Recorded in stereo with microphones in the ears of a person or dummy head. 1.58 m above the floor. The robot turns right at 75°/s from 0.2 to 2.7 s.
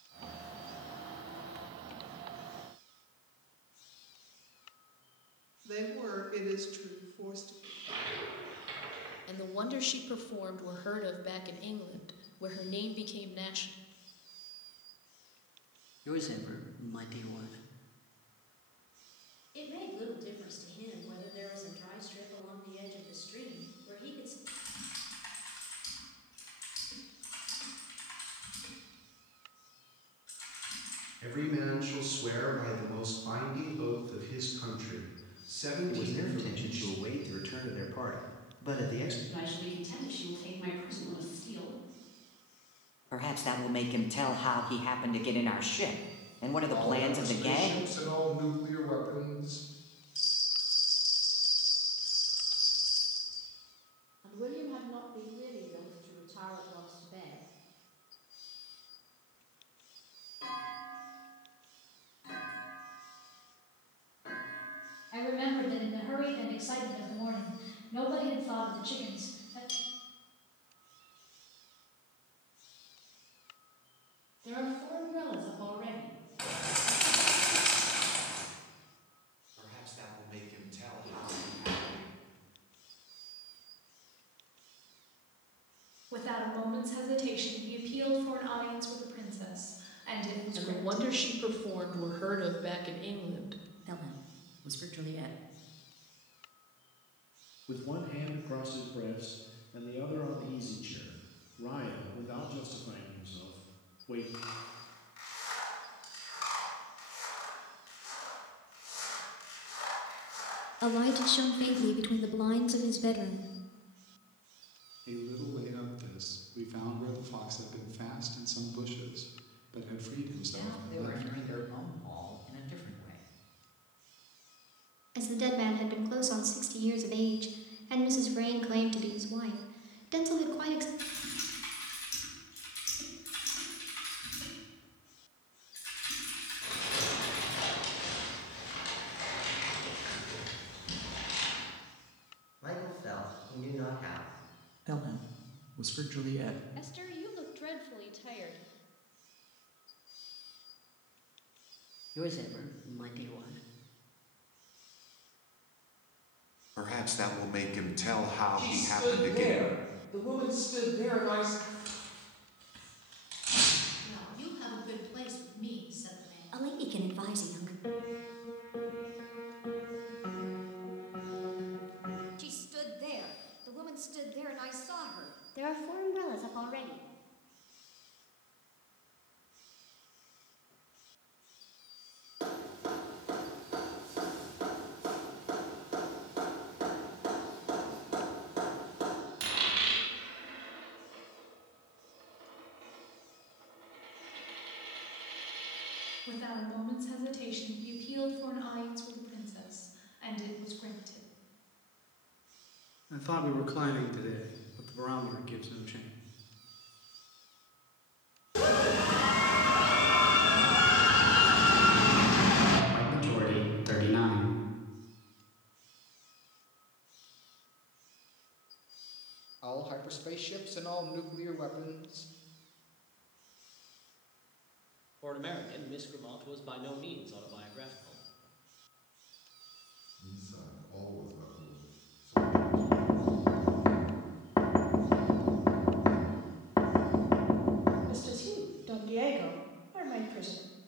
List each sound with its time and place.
5.7 s a woman speaking: 70° right (ahead or behind), 1.1 m
7.6 s a toilet flushing: 25° right (ahead or behind), 1.5 m
9.3 s a woman speaking: 65° left (ahead or behind), 0.6 m
16.1 s a man speaking: 65° left (ahead or behind), 0.8 m
19.5 s a woman speaking: 55° left (ahead or behind), 2.5 m
24.4 s typing on a keyboard: 20° left (ahead or behind), 1.9 m
31.2 s a man speaking: 80° right, 2 m
35.9 s a man speaking: 30° left (ahead or behind), 1.1 m
39.3 s a woman speaking: 45° left (ahead or behind), 3.5 m
43.1 s a man speaking: 30° left (ahead or behind), 0.6 m
46.7 s a man speaking: 80° left, 2.0 m
50.1 s a bell: 35° left (ahead or behind), 0.8 m
54.2 s a woman speaking: 45° right (ahead or behind), 0.9 m
60.4 s a clunk: 60° left (ahead or behind), 2.5 m
65.1 s a woman speaking: 40° left (ahead or behind), 3.5 m
69.7 s a bell: 65° left (ahead or behind), 1.9 m
74.4 s a woman speaking: 30° right (ahead or behind), 3.5 m
76.4 s a bird: 10° left (ahead or behind), 0.8 m
79.6 s a man speaking: 40° right (ahead or behind), 2.5 m
81.0 s a drawer: 30° right (ahead or behind), 1.6 m
86.1 s a woman speaking: 60° right (ahead or behind), 2.5 m
90.5 s a woman speaking: centre (ahead or behind), 1.1 m
93.9 s a woman speaking: 50° right (ahead or behind), 0.7 m
97.7 s a man speaking: 55° left (ahead or behind), 0.8 m
104.3 s a zipper: 85° left, 2 m
110.8 s a woman speaking: 60° left (ahead or behind), 0.6 m
115.1 s a man speaking: 75° right (ahead or behind), 1.2 m
120.5 s a man speaking: 50° left (ahead or behind), 1.3 m
125.2 s a woman speaking: 60° right (ahead or behind), 1.0 m
130.9 s typing on a keyboard: 20° left (ahead or behind), 3 m
136.6 s crumpling: 85° left, 3 m
142.6 s a man speaking: 65° left (ahead or behind), 2.5 m
144.9 s a woman speaking: 65° right (ahead or behind), 0.5 m
146.8 s a woman speaking: 35° left (ahead or behind), 0.7 m
152.2 s a man speaking: 15° left (ahead or behind), 0.9 m
156.8 s a man speaking: 60° left (ahead or behind), 0.8 m
158.6 s a woman speaking: 15° left (ahead or behind), 1.3 m
161.6 s tearing paper: 35° right (ahead or behind), 1.3 m
164.0 s a woman speaking: 70° left (ahead or behind), 2 m
166.5 s a woman speaking: 55° right (ahead or behind), 0.9 m
167.8 s a piano: 25° left (ahead or behind), 1.0 m
172.4 s a woman speaking: 85° right, 0.8 m
175.6 s a woman speaking: 45° left (ahead or behind), 0.7 m
182.4 s dripping: 40° right (ahead or behind), 3.5 m
189.4 s a dropped coin: 55° right (ahead or behind), 1.7 m
196.3 s a woman speaking: 65° left (ahead or behind), 2 m
203.1 s a man speaking: 65° left (ahead or behind), 0.9 m
208.6 s a scream: 70° left (ahead or behind), 1.0 m
212.9 s a man speaking: 80° left, 1.8 m
219.6 s a man speaking: 30° left (ahead or behind), 0.9 m
225.2 s a man speaking: 5° left (ahead or behind), 1.2 m
230.2 s a man speaking: 70° left (ahead or behind), 3.5 m
232.4 s knocking: 20° left (ahead or behind), 0.5 m
238.1 s a woman speaking: 35° right (ahead or behind), 0.9 m